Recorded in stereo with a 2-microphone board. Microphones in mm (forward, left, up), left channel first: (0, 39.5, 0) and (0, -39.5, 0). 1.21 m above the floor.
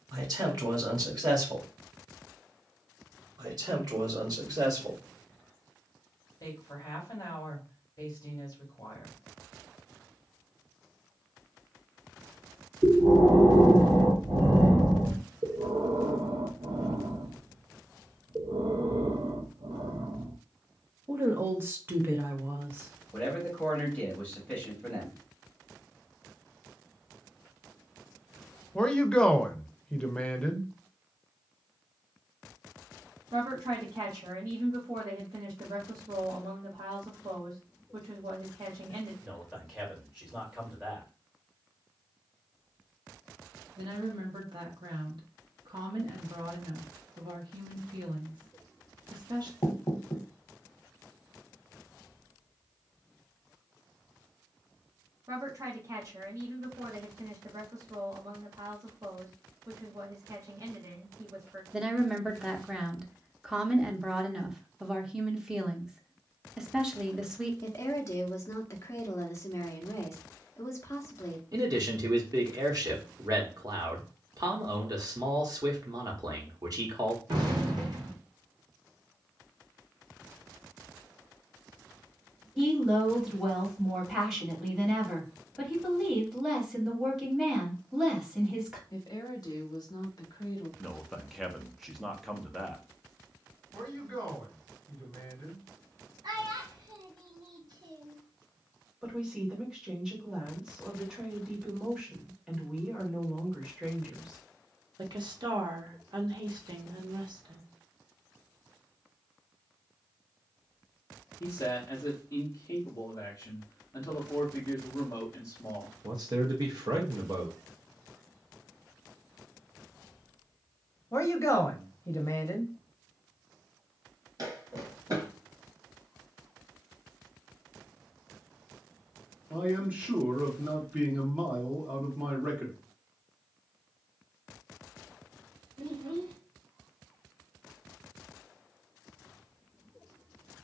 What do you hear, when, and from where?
0.1 s a man speaking: 55° right (ahead or behind), 1.2 m
3.4 s a man speaking: 60° right (ahead or behind), 1.5 m
6.4 s a woman speaking: 50° left (ahead or behind), 1.0 m
12.8 s breathing: 65° right (ahead or behind), 2.0 m
15.4 s breathing: 80° right, 0.5 m
21.1 s a woman speaking: 30° right (ahead or behind), 0.8 m
23.1 s a man speaking: 5° left (ahead or behind), 1.2 m
28.8 s a man speaking: 15° left (ahead or behind), 0.5 m
33.3 s a woman speaking: 60° right (ahead or behind), 1.1 m
39.2 s a man speaking: 15° right (ahead or behind), 1.7 m
43.8 s a woman speaking: 70° right (ahead or behind), 1.0 m
49.6 s knocking: 55° left (ahead or behind), 0.6 m
55.3 s a woman speaking: 45° right (ahead or behind), 0.9 m
61.7 s a woman speaking: 10° right (ahead or behind), 0.6 m
67.6 s a woman speaking: 35° left (ahead or behind), 0.8 m
71.5 s a man speaking: 55° right (ahead or behind), 1.0 m
77.3 s an explosion: 65° right (ahead or behind), 1.1 m
82.6 s a woman speaking: 10° right (ahead or behind), 1.6 m
88.9 s a woman speaking: 50° left (ahead or behind), 1.0 m
90.8 s a man speaking: centre (ahead or behind), 0.6 m
93.7 s a man speaking: 70° right (ahead or behind), 1.8 m
96.2 s a child speaking: 60° right (ahead or behind), 0.9 m
99.0 s a woman speaking: 10° right (ahead or behind), 1.3 m
105.0 s a woman speaking: 70° right (ahead or behind), 0.8 m
111.4 s a man speaking: 35° left (ahead or behind), 0.8 m
116.0 s a man speaking: 65° right (ahead or behind), 0.7 m
121.1 s a man speaking: 35° left (ahead or behind), 0.6 m
124.4 s footsteps: 50° right (ahead or behind), 1.7 m
129.5 s a man speaking: 20° right (ahead or behind), 1.1 m
135.8 s a child speaking: 80° right, 1.3 m